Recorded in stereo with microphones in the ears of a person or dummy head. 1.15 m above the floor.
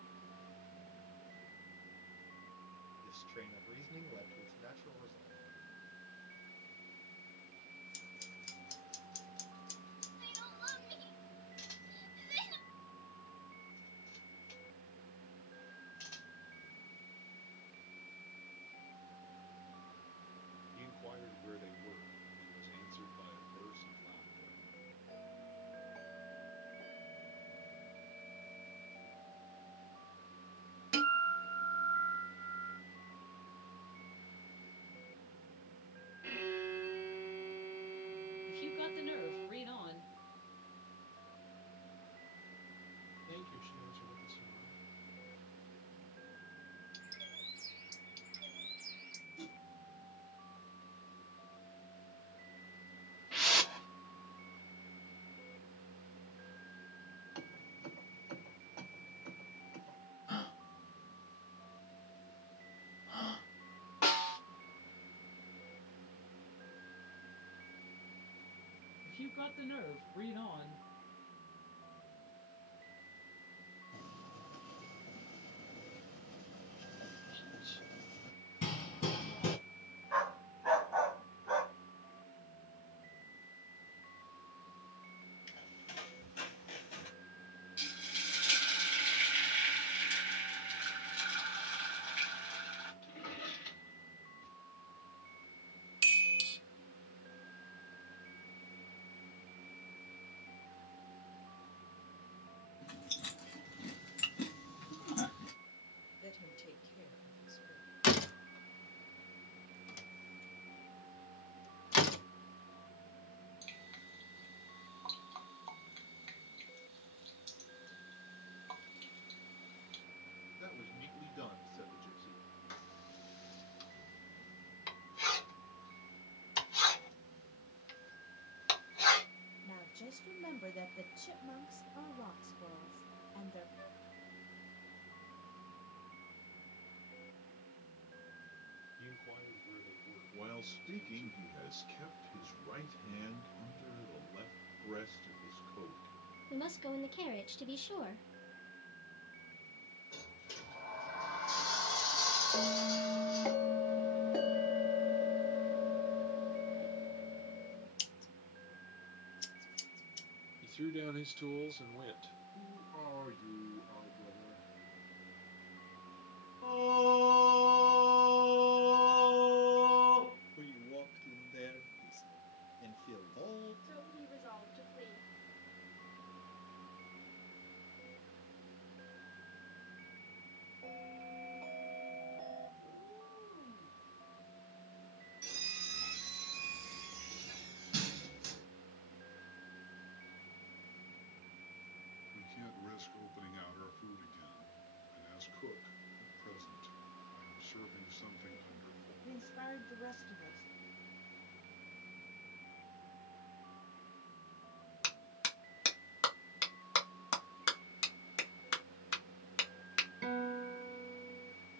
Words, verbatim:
This train of reasoning led to its natural result. They don't love me! They don't... He inquired where they were, and was answered by a burst of laughter. If you've got the nerve, read on. Thank you, she answered with a smile. If you've got the nerve, read on. Let him take care of his work. That was neatly done, said the gypsy. Now just remember that the chipmunks are rock squirrels, and they're... He inquired where they were. While speaking, he has kept his right hand under the left breast of his coat. We must go in the carriage, to be sure. He threw down his tools and went. Who are you, our brother? Oh! We walked in there, he said, and filled all. So he resolved to flee. We can't risk opening out our food again, and as cook, at present, I am serving something wonderful. He inspired the rest of us.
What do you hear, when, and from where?
3.0 s a man speaking: 30° right (ahead or behind), 1.1 m
7.9 s scissors: 70° left (ahead or behind), 0.8 m
10.2 s crying: 55° right (ahead or behind), 0.7 m
11.6 s a camera shutter: 45° left (ahead or behind), 1.3 m
20.8 s a man speaking: 5° right (ahead or behind), 0.8 m
25.1 s a bell: 50° left (ahead or behind), 1.2 m
30.9 s a guitar: 45° right (ahead or behind), 0.7 m
36.2 s a violin: 10° right (ahead or behind), 0.5 m
38.5 s a woman speaking: 50° left (ahead or behind), 1.4 m
43.3 s a man speaking: 55° left (ahead or behind), 1.2 m
46.9 s a bird: 15° right (ahead or behind), 0.9 m
49.4 s a whoosh: 5° left (ahead or behind), 1.0 m
53.3 s a whoosh: 5° right (ahead or behind), 0.5 m
57.4 s keys jangling: 50° right (ahead or behind), 0.5 m
60.3 s a gasp: 10° left (ahead or behind), 1.1 m
64.0 s a snare drum: 50° left (ahead or behind), 1.5 m
69.0 s a woman speaking: 50° left (ahead or behind), 0.6 m
73.9 s boiling: 45° left (ahead or behind), 1.5 m
77.3 s whispering: 45° left (ahead or behind), 1.0 m
78.6 s hammering: 45° left (ahead or behind), 1.6 m
80.1 s a dog barking: 10° right (ahead or behind), 1.1 m
85.5 s a squeak: 50° left (ahead or behind), 1.4 m
87.8 s frying: 10° right (ahead or behind), 1.1 m
93.0 s a drawer: 50° left (ahead or behind), 1.4 m
96.0 s a chime: 25° right (ahead or behind), 0.6 m
102.8 s chewing: 45° left (ahead or behind), 0.7 m
106.2 s a woman speaking: 50° left (ahead or behind), 1.2 m
108.0 s a door slam: 80° left, 0.8 m
113.6 s dripping: 35° right (ahead or behind), 0.6 m
120.6 s a man speaking: 65° left (ahead or behind), 1.2 m
122.7 s writing: 55° left (ahead or behind), 1.1 m
129.6 s a woman speaking: 25° left (ahead or behind), 0.7 m
133.8 s a flute: 55° left (ahead or behind), 1.4 m
139.0 s a man speaking: 35° left (ahead or behind), 1.3 m
140.3 s a man speaking: 20° right (ahead or behind), 0.7 m
146.5 s a woman speaking: 25° left (ahead or behind), 0.5 m
150.1 s a sliding door: 70° left (ahead or behind), 1.1 m
152.5 s a bell: centre (ahead or behind), 0.7 m
158.0 s scissors: 65° left (ahead or behind), 0.6 m
160.6 s a man speaking: 30° right (ahead or behind), 0.5 m
162.5 s a man speaking: 45° left (ahead or behind), 1.5 m
166.6 s singing: 60° left (ahead or behind), 0.5 m
170.6 s a man speaking: 45° left (ahead or behind), 0.7 m
173.8 s a woman speaking: centre (ahead or behind), 0.7 m
180.8 s a bell: 35° right (ahead or behind), 0.7 m
182.8 s a cat meowing: 65° left (ahead or behind), 0.9 m
185.4 s a squeak: 55° right (ahead or behind), 0.7 m
192.3 s a man speaking: 65° left (ahead or behind), 0.9 m
199.2 s a woman speaking: 50° left (ahead or behind), 1.4 m
205.0 s a clap: 60° left (ahead or behind), 0.7 m
210.2 s a guitar: 40° right (ahead or behind), 1.0 m